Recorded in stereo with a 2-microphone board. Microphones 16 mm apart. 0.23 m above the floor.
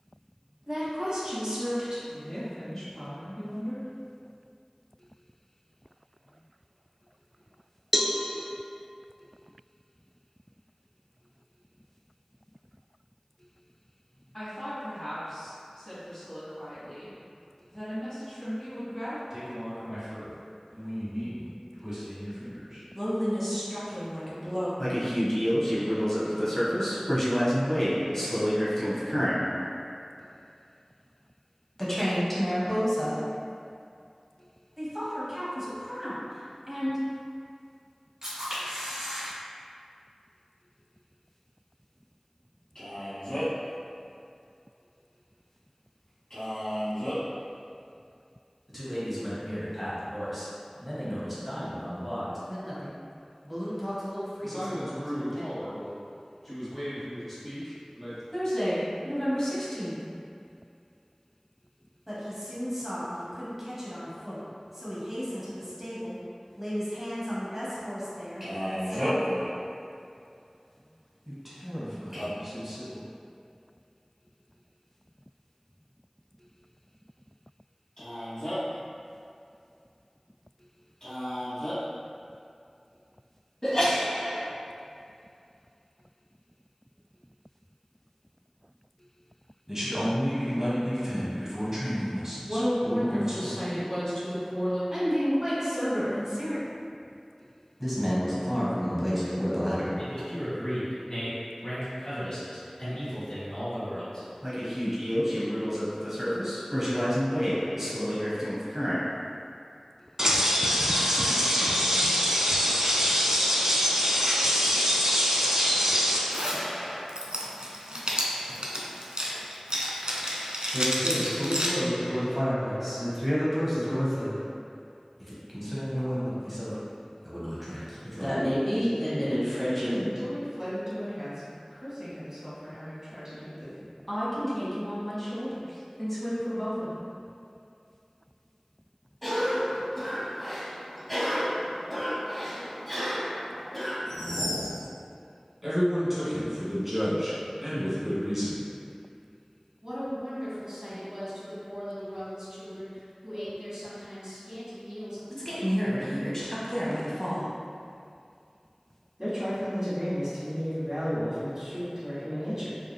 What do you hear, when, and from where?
0.7 s a woman speaking: 40° right (ahead or behind), 1.1 m; by 2.0 s 60° right (ahead or behind), 2 m
2.1 s a woman speaking: 20° left (ahead or behind), 1.6 m
7.9 s a cowbell: 10° right (ahead or behind), 0.7 m
14.3 s a woman speaking: 30° left (ahead or behind), 1.7 m
19.3 s a man speaking: 30° right (ahead or behind), 1.9 m
22.9 s a woman speaking: 10° right (ahead or behind), 1.4 m
24.8 s a man speaking: 25° left (ahead or behind), 1.1 m
31.8 s a woman speaking: 15° left (ahead or behind), 1.0 m
34.8 s a woman speaking: 20° right (ahead or behind), 1.0 m
38.2 s a camera shutter: 35° right (ahead or behind), 1.7 m
42.8 s a man speaking: 50° left (ahead or behind), 1.5 m
48.7 s a man speaking: 15° right (ahead or behind), 1.4 m
52.5 s a man speaking: 5° right (ahead or behind), 1.0 m
54.4 s a man speaking: 5° left (ahead or behind), 1.6 m
58.3 s a woman speaking: 35° left (ahead or behind), 1.1 m
62.1 s a woman speaking: 20° right (ahead or behind), 1.0 m
68.4 s a man speaking: 20° right (ahead or behind), 1.2 m
71.2 s a man speaking: 15° right (ahead or behind), 1.1 m
78.0 s a man speaking: 35° left (ahead or behind), 1.8 m
83.6 s a sneeze: 30° left (ahead or behind), 1.6 m
89.7 s a man speaking: 30° right (ahead or behind), 1.1 m
92.5 s a woman speaking: 50° left (ahead or behind), 1.6 m
94.9 s a woman speaking: 35° right (ahead or behind), 1.6 m
97.8 s a man speaking: centre (ahead or behind), 1.1 m
100.0 s a man speaking: 45° left (ahead or behind), 1.8 m
104.4 s a man speaking: 20° right (ahead or behind), 1.0 m
110.2 s a bird: 35° right (ahead or behind), 0.6 m
116.3 s a zipper: 55° right (ahead or behind), 0.6 m
120.7 s a man speaking: 20° right (ahead or behind), 1.5 m
125.2 s a man speaking: 5° right (ahead or behind), 1.0 m
128.2 s a woman speaking: 15° left (ahead or behind), 1.6 m
130.2 s a woman speaking: 35° right (ahead or behind), 1.4 m
134.1 s a woman speaking: centre (ahead or behind), 1.3 m
139.2 s a cough: centre (ahead or behind), 1.2 m
144.1 s a whoosh: 35° left (ahead or behind), 1.4 m
145.6 s a man speaking: 25° right (ahead or behind), 1.6 m
149.8 s a woman speaking: 40° right (ahead or behind), 1.6 m
155.3 s a woman speaking: 15° left (ahead or behind), 1.1 m
159.2 s a man speaking: 35° right (ahead or behind), 1.9 m